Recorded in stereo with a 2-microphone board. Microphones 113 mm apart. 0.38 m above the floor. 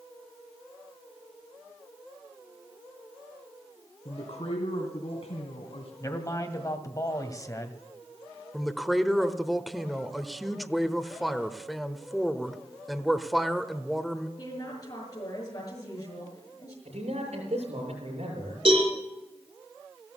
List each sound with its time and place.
4.0 s a woman speaking: 60° left (ahead or behind), 2.5 m
6.0 s a man speaking: 30° left (ahead or behind), 1.9 m
8.5 s a woman speaking: centre (ahead or behind), 1.0 m
14.4 s a woman speaking: 30° left (ahead or behind), 7 m
16.9 s a man speaking: 70° right (ahead or behind), 7.5 m
18.6 s a cowbell: 55° right (ahead or behind), 7 m